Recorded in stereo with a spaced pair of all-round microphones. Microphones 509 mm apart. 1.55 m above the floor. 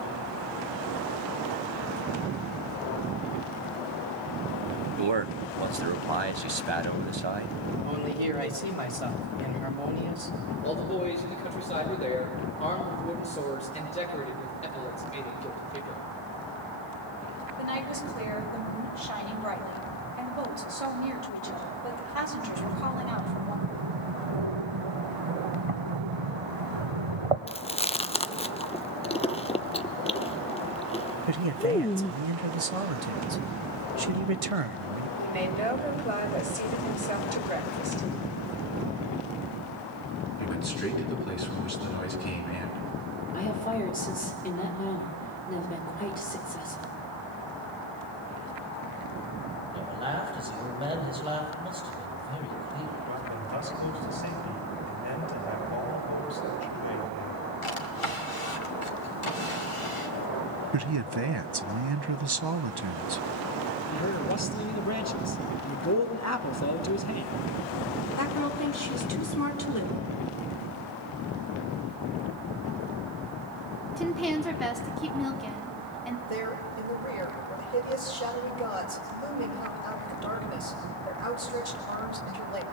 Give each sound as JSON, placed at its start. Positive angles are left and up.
{"t": 5.0, "sound": "a man speaking", "side_deg": -55, "distance_m": 0.9}
{"t": 7.8, "sound": "a man speaking", "side_deg": -75, "distance_m": 3.0}
{"t": 10.6, "sound": "a man speaking", "side_deg": 10, "distance_m": 7.0}
{"t": 17.6, "sound": "a woman speaking", "side_deg": -75, "distance_m": 4.5}
{"t": 22.6, "sound": "breathing", "side_deg": -75, "distance_m": 1.4}
{"t": 27.5, "sound": "chewing", "side_deg": 10, "distance_m": 0.6}
{"t": 31.3, "sound": "a man speaking", "side_deg": -90, "distance_m": 1.3}
{"t": 35.2, "sound": "a woman speaking", "side_deg": -75, "distance_m": 4.0}
{"t": 40.4, "sound": "a man speaking", "side_deg": 30, "distance_m": 8.0}
{"t": 43.3, "sound": "a woman speaking", "side_deg": 15, "distance_m": 5.5}
{"t": 49.7, "sound": "a man speaking", "side_deg": -10, "distance_m": 7.5}
{"t": 53.1, "sound": "a man speaking", "side_deg": 45, "distance_m": 5.5}
{"t": 57.6, "sound": "a drawer", "side_deg": 65, "distance_m": 2.5}
{"t": 60.7, "sound": "a man speaking", "side_deg": -45, "distance_m": 0.9}
{"t": 63.9, "sound": "a man speaking", "side_deg": 30, "distance_m": 2.0}
{"t": 68.2, "sound": "a woman speaking", "side_deg": 35, "distance_m": 4.0}
{"t": 74.0, "sound": "a woman speaking", "side_deg": 0, "distance_m": 3.5}
{"t": 76.3, "sound": "a woman speaking", "side_deg": -80, "distance_m": 6.0}